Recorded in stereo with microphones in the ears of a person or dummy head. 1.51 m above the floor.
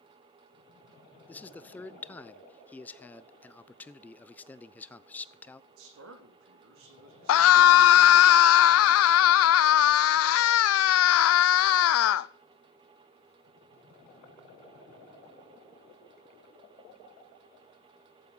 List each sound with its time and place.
1.3 s a man speaking: 5° left (ahead or behind), 0.6 m
5.7 s a man speaking: 70° right (ahead or behind), 2.5 m
7.3 s a scream: 80° left, 0.6 m